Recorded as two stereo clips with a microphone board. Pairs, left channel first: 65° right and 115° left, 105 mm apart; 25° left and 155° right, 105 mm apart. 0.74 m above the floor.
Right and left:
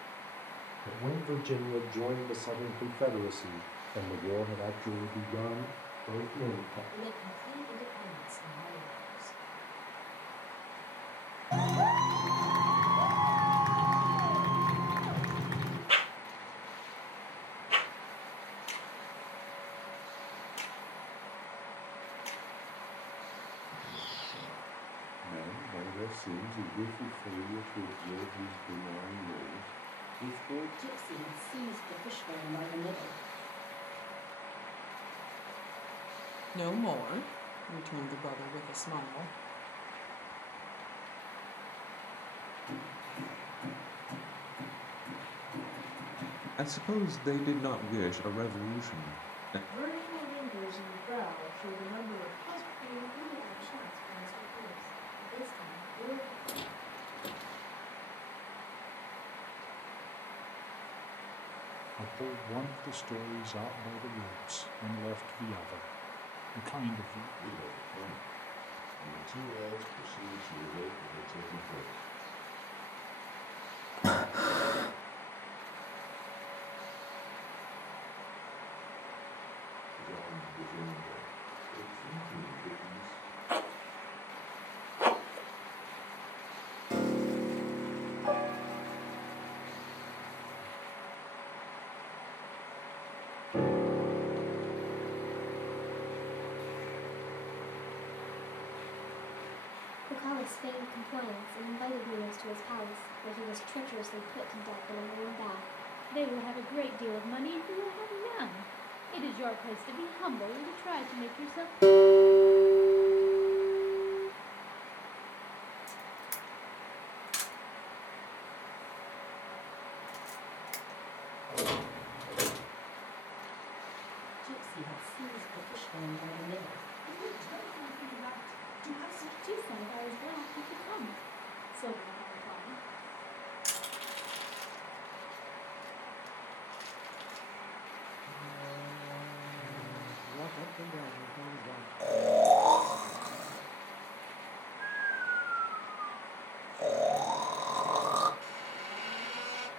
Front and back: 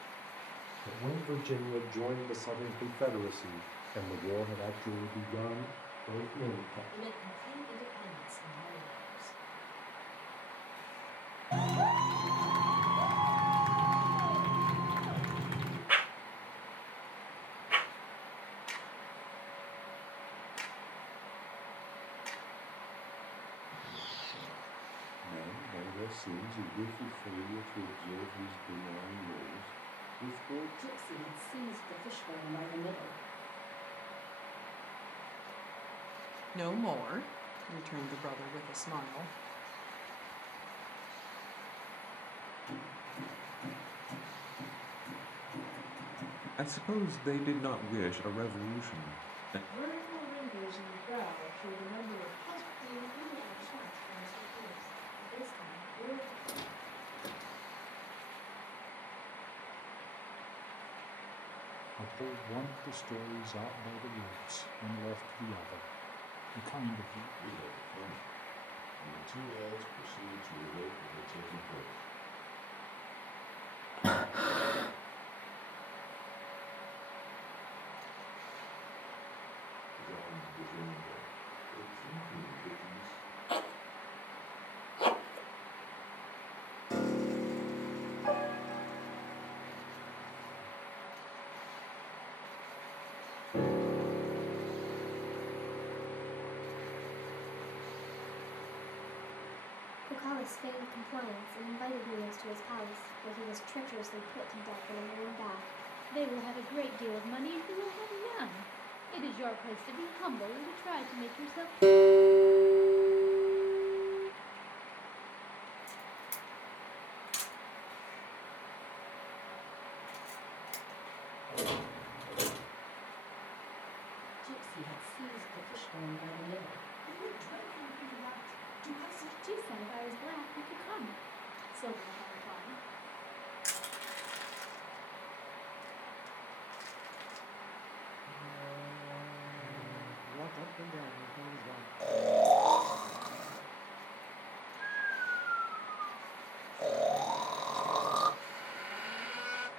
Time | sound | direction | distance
0.8 | a man speaking | 160° left | 2 m
6.9 | a woman speaking | 45° left | 3 m
11.5 | a clap | 160° left | 2.0 m
15.9 | a whoosh | 130° left | 0.8 m
18.7 | a crack | 60° right | 0.8 m
23.7 | a squeak | 35° left | 4 m
25.2 | a man speaking | straight behind | 0.9 m
30.8 | a woman speaking | 65° left | 2.5 m
36.5 | a woman speaking | 75° right | 0.8 m
42.7 | keys jangling | 30° left | 4.5 m
46.6 | a man speaking | 30° right | 0.7 m
49.7 | a woman speaking | 50° left | 3.5 m
52.8 | a woman speaking | 70° left | 2.5 m
56.4 | a rattle | 30° right | 0.6 m
62.0 | a man speaking | 25° left | 0.6 m
67.4 | a man speaking | 60° left | 3.5 m
74.0 | breathing | 40° right | 0.9 m
80.0 | a man speaking | 45° left | 1.9 m
83.5 | a zipper | 45° left | 0.7 m
86.9 | a piano | 70° left | 1.5 m
93.5 | a piano | 35° left | 4 m
100.1 | a woman speaking | 30° right | 1.2 m
106.1 | a woman speaking | 30° right | 0.6 m
111.8 | a guitar | 125° right | 1.0 m
115.9 | a camera shutter | 25° left | 3 m
121.5 | a rattle | 20° left | 3.5 m
124.4 | a woman speaking | 70° left | 3 m
127.0 | a man speaking | 40° left | 5 m
129.4 | a woman speaking | 70° right | 1.4 m
133.6 | crushing | 90° left | 1.4 m
138.3 | singing | 80° right | 0.7 m
140.3 | a man speaking | 110° right | 0.6 m
142.0 | snoring | 85° left | 0.9 m
148.4 | a squeak | 125° left | 1.0 m